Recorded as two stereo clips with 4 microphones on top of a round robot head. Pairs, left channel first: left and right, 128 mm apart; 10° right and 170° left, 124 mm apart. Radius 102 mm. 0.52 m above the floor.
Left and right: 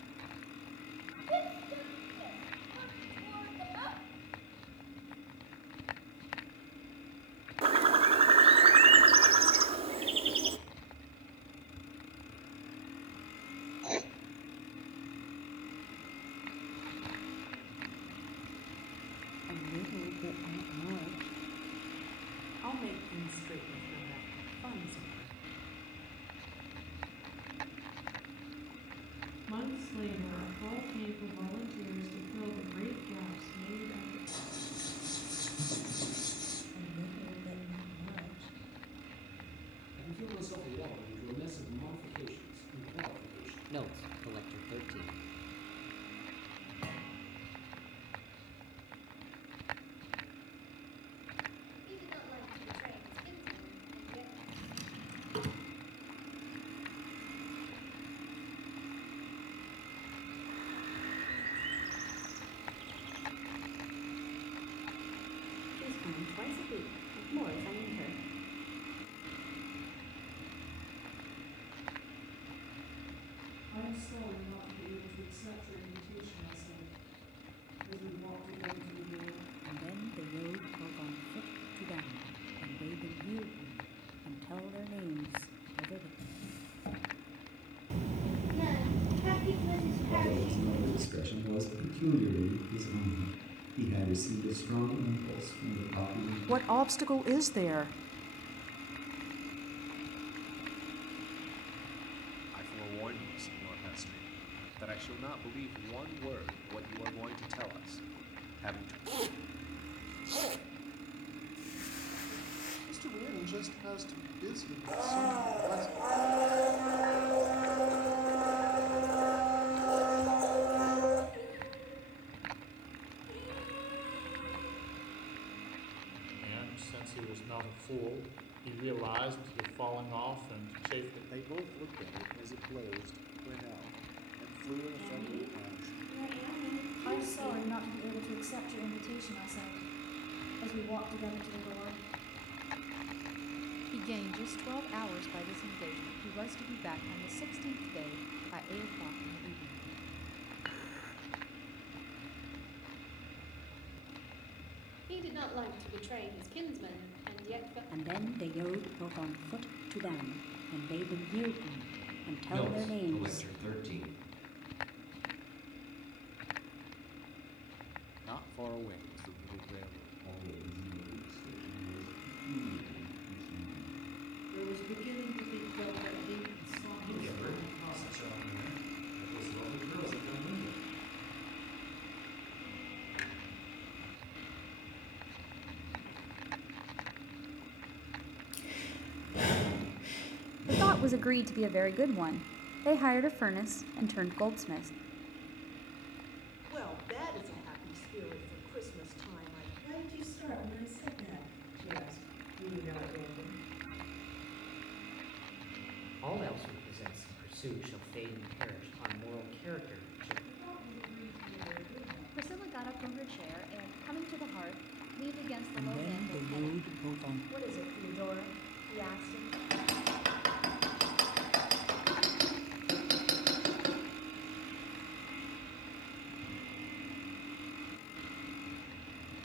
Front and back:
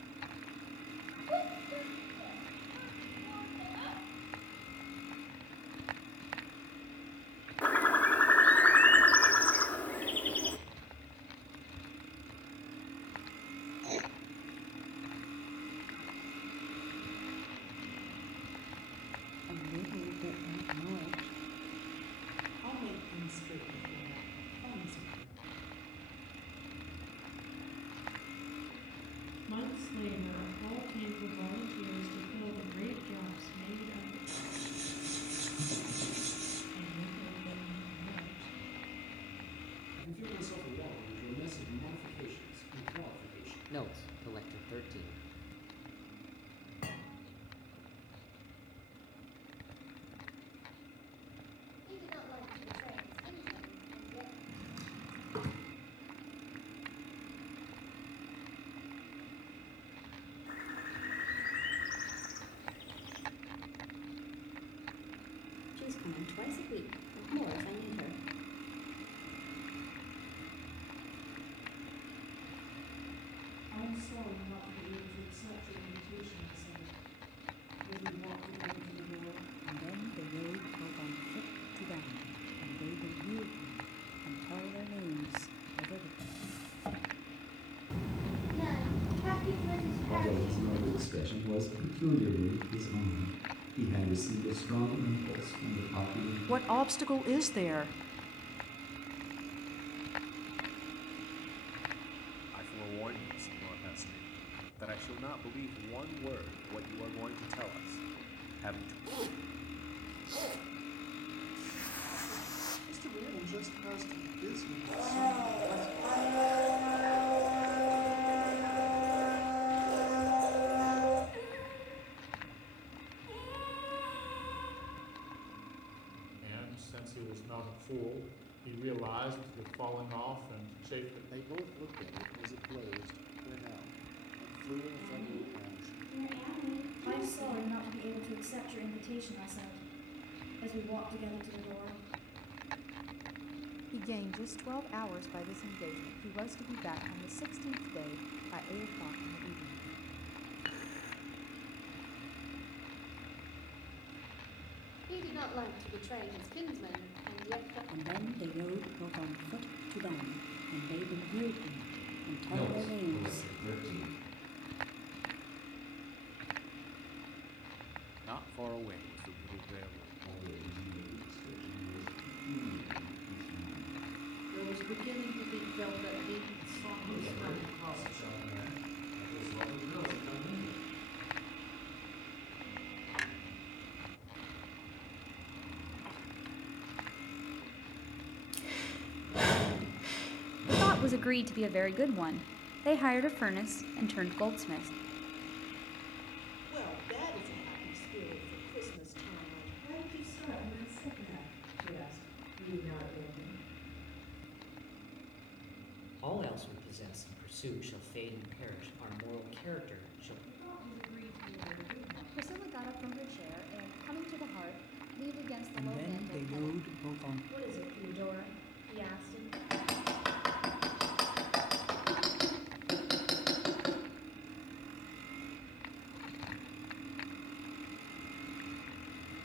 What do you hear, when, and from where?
1.3 s a shout: 120° right, 3 m; by 4.0 s 155° right, 1.8 m
7.6 s a bird: 80° right, 0.6 m
13.8 s writing: 170° right, 0.6 m
19.5 s a woman speaking: 140° left, 0.9 m
22.6 s a woman speaking: 165° right, 2 m
29.5 s a woman speaking: straight ahead, 4.5 m
34.3 s scissors: 145° left, 3 m
36.7 s a woman speaking: 40° right, 2.5 m
40.0 s a man speaking: 40° right, 5 m
43.7 s a man speaking: 60° right, 1.0 m
46.8 s a thud: 10° right, 1.5 m
51.9 s a woman speaking: 75° right, 3.5 m
54.5 s a drawer: 115° right, 1.5 m
60.5 s a bird: 35° right, 1.0 m
65.8 s a woman speaking: 15° right, 1.6 m
73.7 s a woman speaking: 75° right, 6 m
79.7 s a woman speaking: 35° right, 0.8 m
86.2 s a drawer: 80° left, 1.1 m
87.9 s a child speaking: 100° right, 0.5 m
90.1 s a man speaking: 100° right, 5.5 m
96.5 s a woman speaking: 110° right, 0.6 m
102.5 s a man speaking: 10° left, 1.1 m
109.1 s a zipper: 135° right, 0.8 m
111.6 s footsteps: 75° left, 2 m; by 112.8 s 45° left, 1.9 m
112.9 s a man speaking: 130° right, 1.7 m
114.9 s a blender: 160° right, 6.5 m
121.3 s singing: 65° left, 2.5 m
126.4 s a man speaking: 135° right, 2 m
131.3 s a man speaking: 145° right, 1.4 m
134.9 s a woman speaking: 120° right, 7 m
137.1 s a woman speaking: 155° left, 2.5 m
143.9 s a woman speaking: 10° right, 0.7 m
150.7 s dishes clattering: straight ahead, 1.4 m
155.1 s a woman speaking: 65° right, 2 m
157.9 s a woman speaking: 170° right, 1.4 m
162.5 s a man speaking: 125° right, 5.5 m
168.2 s a man speaking: 110° left, 1.0 m
170.2 s a man speaking: 50° right, 5.5 m
174.5 s a man speaking: 110° left, 4.5 m
177.0 s a man speaking: 85° right, 5.5 m
183.1 s a clunk: 80° left, 0.7 m
188.5 s breathing: 75° left, 2.5 m
190.7 s a woman speaking: 100° right, 0.6 m
196.6 s a woman speaking: straight ahead, 3 m
199.8 s a woman speaking: 90° right, 10 m
206.2 s a man speaking: 10° right, 2.5 m
210.5 s a woman speaking: 45° right, 5 m
212.4 s a woman speaking: 165° left, 1.3 m
215.8 s a woman speaking: 105° right, 0.8 m
217.5 s a woman speaking: 155° left, 3.5 m
219.5 s hammering: 100° right, 2.5 m